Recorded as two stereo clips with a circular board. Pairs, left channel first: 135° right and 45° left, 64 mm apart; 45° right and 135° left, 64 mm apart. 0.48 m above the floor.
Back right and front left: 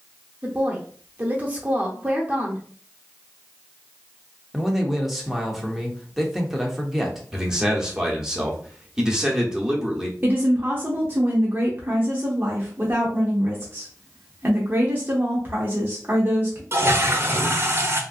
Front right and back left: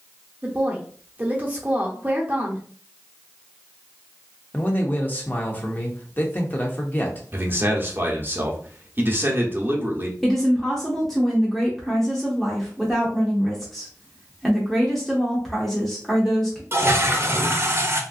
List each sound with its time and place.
0.4 s a woman speaking: 95° left, 0.8 m
4.5 s a man speaking: 40° right, 0.7 m
7.3 s a man speaking: 115° left, 0.8 m
10.2 s a woman speaking: 40° left, 0.8 m
16.7 s a toilet flushing: 85° left, 0.6 m